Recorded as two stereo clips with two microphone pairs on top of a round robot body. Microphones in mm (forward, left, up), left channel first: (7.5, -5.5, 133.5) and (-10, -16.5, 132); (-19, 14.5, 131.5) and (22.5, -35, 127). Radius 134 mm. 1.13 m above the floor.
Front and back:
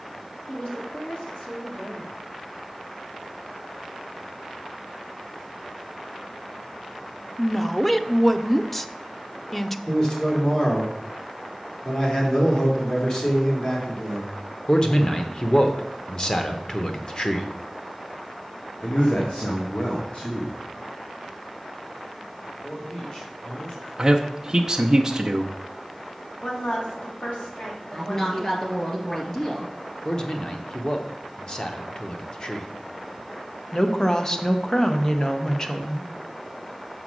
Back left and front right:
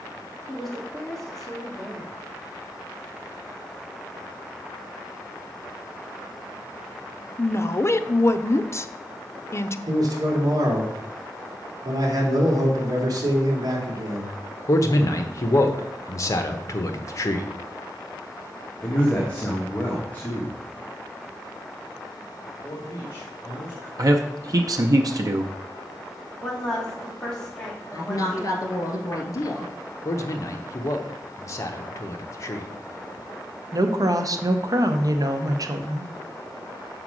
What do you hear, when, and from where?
0.5 s a woman speaking: 45° left, 2.5 m
7.4 s a woman speaking: 110° left, 0.7 m
9.9 s a man speaking: 20° right, 2 m
14.7 s a man speaking: 85° left, 0.9 m
18.8 s a man speaking: 60° left, 1.4 m
22.6 s a man speaking: 75° left, 1.6 m
24.0 s a man speaking: 80° right, 0.6 m
26.4 s a woman speaking: 45° left, 2 m
27.9 s a woman speaking: 95° left, 2 m
30.1 s a man speaking: 85° left, 0.8 m
33.7 s a woman speaking: 30° right, 1.0 m